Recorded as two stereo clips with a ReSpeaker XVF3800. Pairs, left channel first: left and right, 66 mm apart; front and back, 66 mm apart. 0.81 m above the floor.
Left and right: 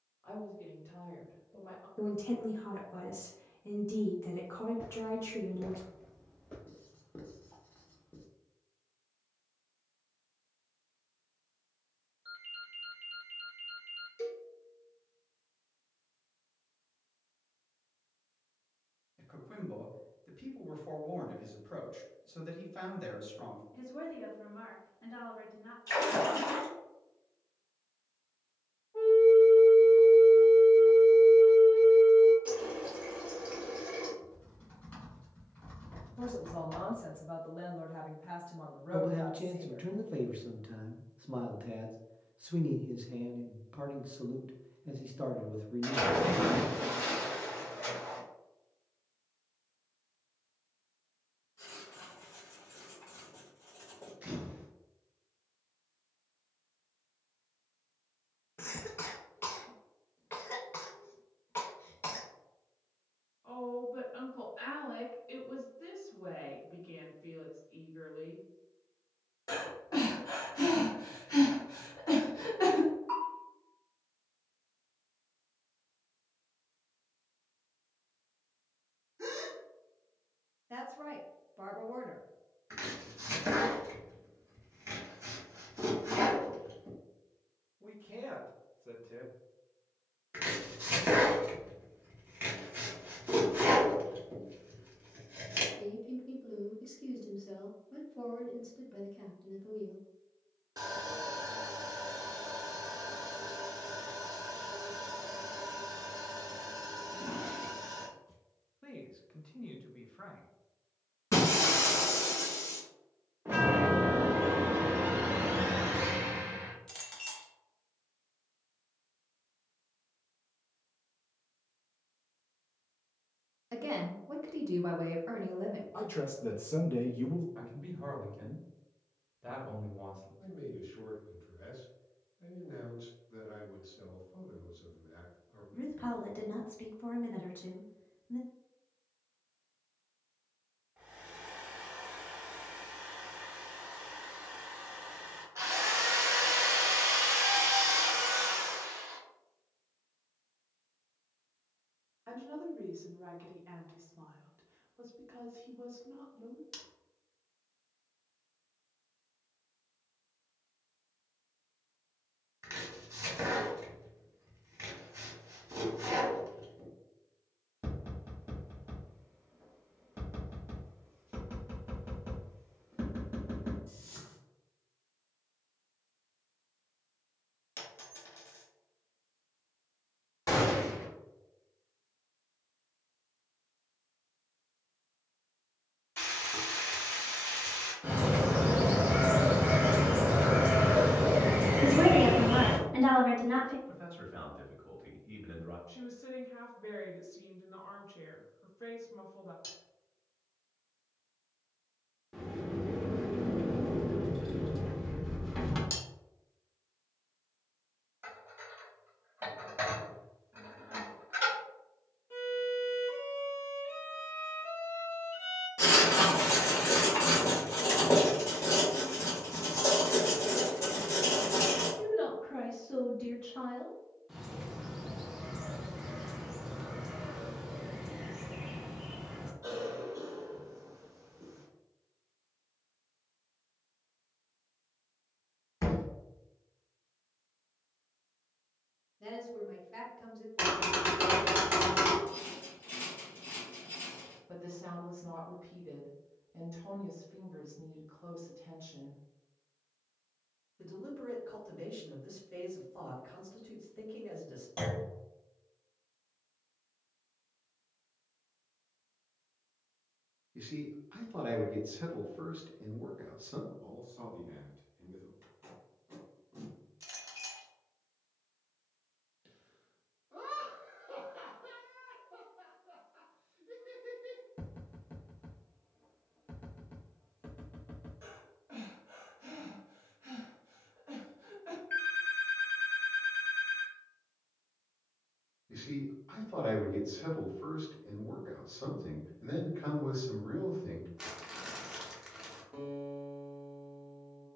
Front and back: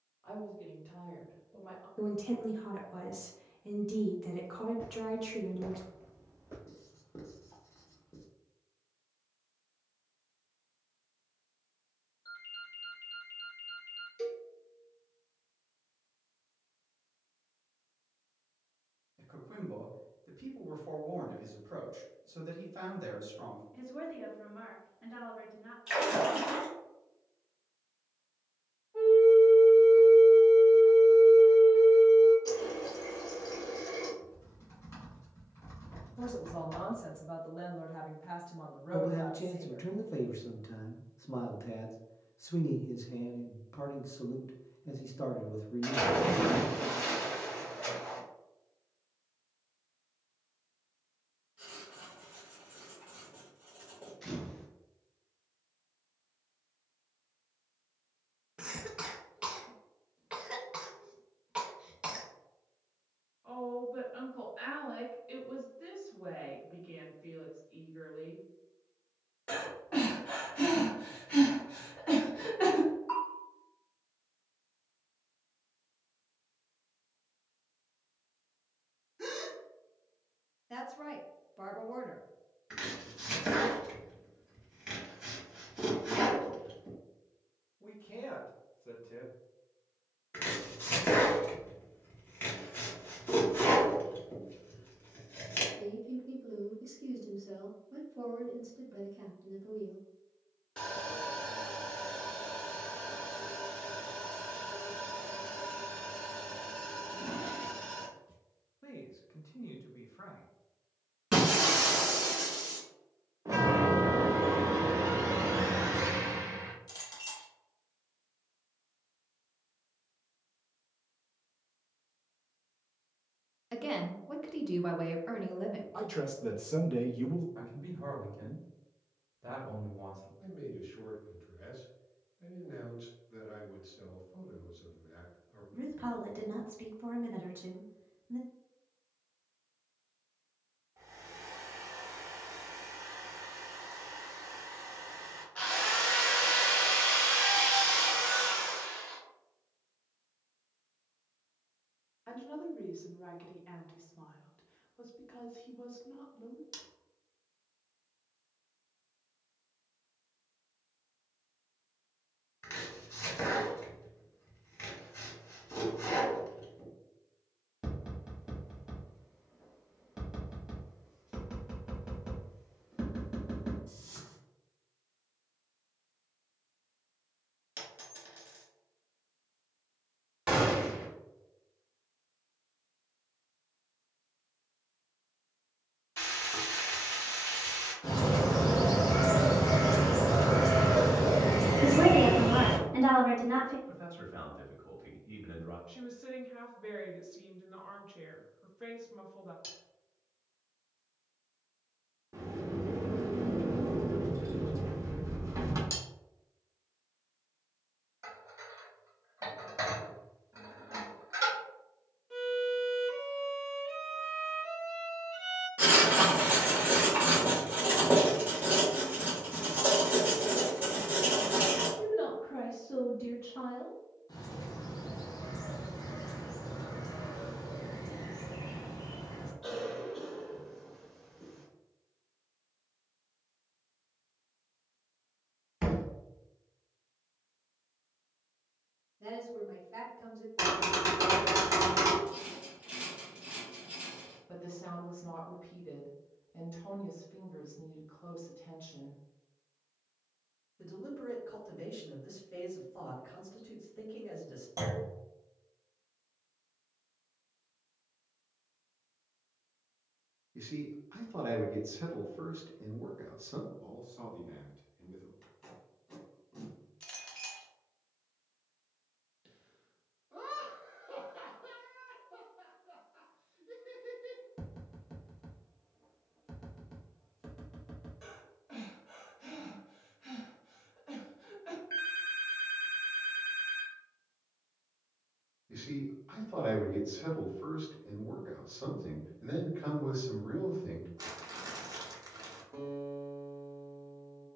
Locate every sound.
0.2 s a woman speaking: 40° left, 1.3 m; by 1.9 s 90° left, 1.3 m
2.0 s a woman speaking: 95° left, 0.7 m
4.8 s footsteps: 40° right, 1.0 m; by 6.6 s 160° left, 1.0 m
6.7 s writing: 30° left, 0.6 m
12.2 s a ringtone: 20° right, 0.7 m
14.2 s a cowbell: 85° left, 0.6 m
19.2 s a man speaking: 170° left, 0.8 m
23.7 s a woman speaking: 105° left, 0.8 m
25.9 s a splash: 100° left, 1.2 m
28.9 s a flute: 110° left, 1.3 m
32.5 s a running tap: 20° right, 0.8 m
34.2 s typing on a keyboard: 30° left, 1.4 m
36.2 s a woman speaking: 60° left, 0.5 m
38.9 s a man speaking: 25° right, 0.5 m
45.8 s a splash: 60° left, 1.4 m
51.6 s writing: 115° left, 1.2 m
54.2 s a camera shutter: 80° right, 0.6 m
58.6 s a cough: 115° left, 0.5 m
63.4 s a woman speaking: 115° left, 1.5 m
69.5 s breathing: 70° left, 0.9 m
73.1 s a bell: 45° left, 1.2 m
79.2 s a gasp: 95° right, 0.6 m
80.7 s a woman speaking: 100° right, 0.5 m
82.7 s chopping: 105° right, 0.9 m
87.8 s a man speaking: 50° right, 1.2 m
90.3 s chopping: 45° right, 0.7 m
95.8 s a woman speaking: 170° left, 0.7 m
100.8 s sawing: 75° right, 0.6 m
107.1 s a drawer: 115° left, 1.3 m
108.8 s a man speaking: 20° left, 0.5 m
111.3 s breaking glass: 100° left, 1.0 m
113.5 s a chime: 140° right, 0.7 m
116.9 s a clink: 15° left, 0.8 m
123.7 s a woman speaking: 90° right, 0.5 m
125.9 s a man speaking: 80° left, 0.6 m
127.5 s a man speaking: 160° right, 0.9 m
130.4 s a man speaking: 90° left, 1.0 m
135.7 s a woman speaking: 140° left, 0.7 m
141.0 s a hair dryer: 155° right, 0.7 m
145.6 s a drill: 65° right, 0.7 m
152.3 s a woman speaking: 60° right, 0.7 m
156.7 s scissors: 175° left, 0.6 m
162.6 s chopping: 50° right, 0.9 m
167.8 s tapping: 105° right, 1.0 m
173.9 s a whoosh: 50° left, 1.4 m
177.8 s a dropped coin: 130° left, 1.1 m
180.5 s a gunshot: 105° left, 1.0 m
186.2 s frying: 45° left, 1.3 m
188.0 s a bird: 25° right, 0.8 m
191.8 s a woman speaking: 160° right, 1.4 m
193.9 s a man speaking: 140° right, 0.8 m
195.9 s a woman speaking: 100° left, 0.7 m
199.6 s cutlery clinking: 105° left, 1.2 m
202.3 s a sliding door: straight behind, 0.5 m
205.9 s cutlery clinking: 45° left, 0.7 m
208.2 s dishes clattering: 140° right, 0.8 m
212.3 s a violin: 85° left, 0.6 m
215.8 s writing: 120° left, 0.9 m
222.0 s a woman speaking: 30° left, 0.6 m
224.3 s a bird: 5° right, 0.5 m
229.6 s a cough: 85° right, 0.7 m
235.8 s a thud: 105° left, 1.3 m
239.2 s a woman speaking: 170° left, 0.8 m
240.6 s tapping: 150° right, 0.9 m
242.3 s a rattle: 125° left, 0.7 m
244.5 s a woman speaking: 50° right, 1.2 m
250.8 s a man speaking: 30° left, 1.3 m
254.8 s a clunk: 165° left, 0.8 m
260.6 s a man speaking: 145° right, 0.6 m
263.8 s a man speaking: 120° right, 1.2 m
265.4 s tape being pulled: 75° right, 1.2 m
267.0 s a clink: 75° right, 0.7 m
269.4 s laughter: 130° right, 0.7 m
274.6 s tapping: 85° left, 0.7 m
278.2 s breathing: 90° right, 0.9 m
281.9 s a phone ringing: 35° left, 0.7 m
285.7 s a man speaking: 110° left, 1.2 m
291.2 s crumpling: 170° right, 0.6 m
292.7 s a guitar: 155° right, 0.8 m